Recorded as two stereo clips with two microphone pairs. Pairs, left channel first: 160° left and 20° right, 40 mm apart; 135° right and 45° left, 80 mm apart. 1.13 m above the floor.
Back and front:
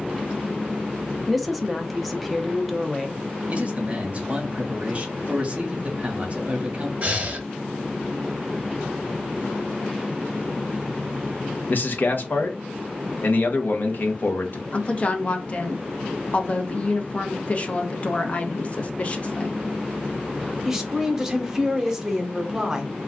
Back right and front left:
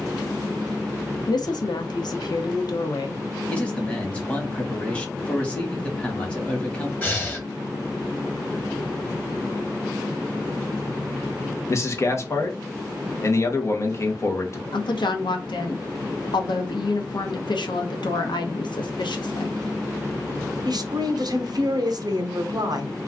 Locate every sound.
1.3 s a woman speaking: 115° right, 0.5 m
3.5 s a man speaking: 60° right, 0.9 m
7.0 s breathing: 70° right, 0.8 m
11.7 s a man speaking: straight behind, 0.8 m
14.7 s a woman speaking: 145° right, 0.6 m
20.6 s a woman speaking: 65° left, 0.8 m